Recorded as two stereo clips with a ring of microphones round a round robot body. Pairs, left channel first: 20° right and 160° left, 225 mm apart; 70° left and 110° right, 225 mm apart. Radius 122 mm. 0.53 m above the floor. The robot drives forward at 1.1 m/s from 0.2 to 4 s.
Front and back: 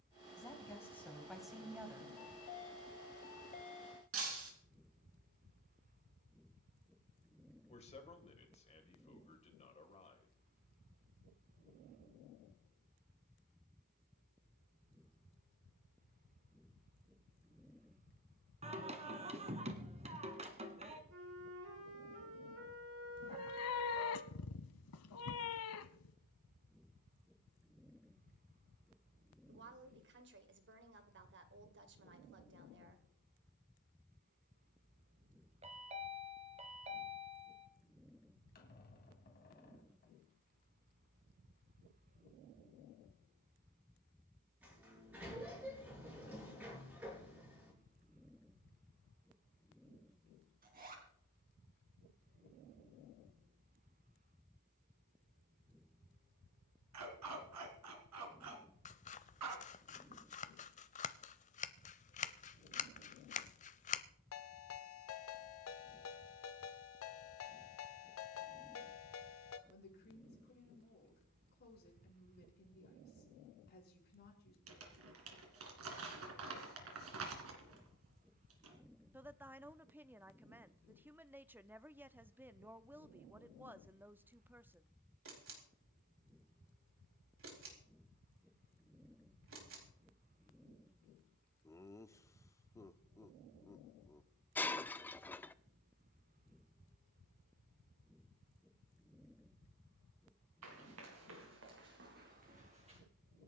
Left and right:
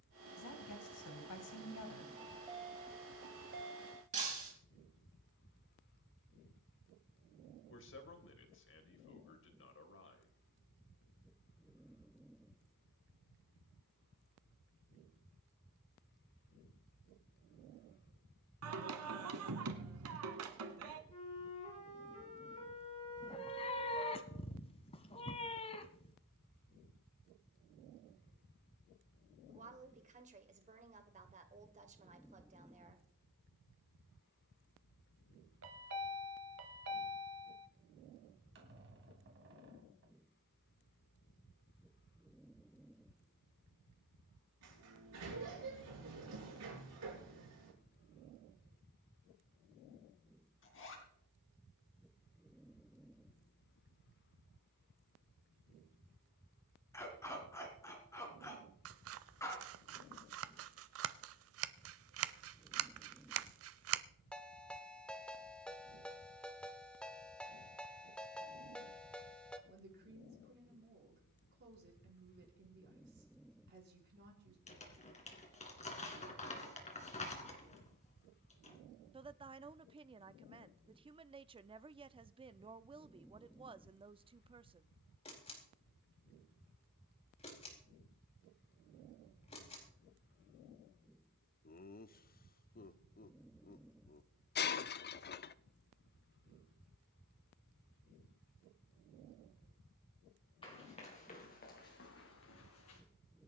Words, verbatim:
Is that guest served by C D L? For several minutes, Andy Foger did not arrive. Guadalupe country is burning up about that old Dutchman I plugged down there. When the cream is put in a mold, close it and move it in the ice, as you cannot use So that thine own opinion I commend, that human nature never yet has been, nor will be, what it was in those two persons.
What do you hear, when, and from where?
0.4 s a woman speaking: 50° left, 3.5 m; by 2.0 s 80° left, 3 m
2.1 s a chime: 40° right, 2.5 m; by 4.0 s 95° right, 1.6 m
4.1 s breaking glass: 175° right, 4 m
7.7 s a man speaking: 40° left, 2.5 m
18.6 s singing: 140° right, 1.4 m
21.1 s a flute: 130° left, 7.5 m
23.2 s a cat meowing: straight ahead, 0.9 m
29.5 s a woman speaking: 170° right, 2.0 m
35.6 s a chime: 140° right, 1.4 m
38.5 s a squeak: 70° right, 2.5 m
44.6 s a sliding door: 120° right, 7 m
50.6 s a zipper: 105° left, 3 m
56.9 s a dog barking: 145° left, 2.5 m
58.9 s scissors: 80° right, 0.6 m
64.3 s a ringtone: 20° right, 1.2 m
69.7 s a woman speaking: 70° right, 6.5 m
74.7 s crumpling: 130° left, 2.5 m
79.1 s a woman speaking: 135° right, 0.6 m
85.2 s a camera shutter: 130° left, 4.5 m
91.6 s laughter: 50° left, 0.8 m
94.5 s breaking glass: 55° left, 0.6 m
100.6 s running footsteps: 135° left, 3.5 m; by 103.0 s 90° left, 3 m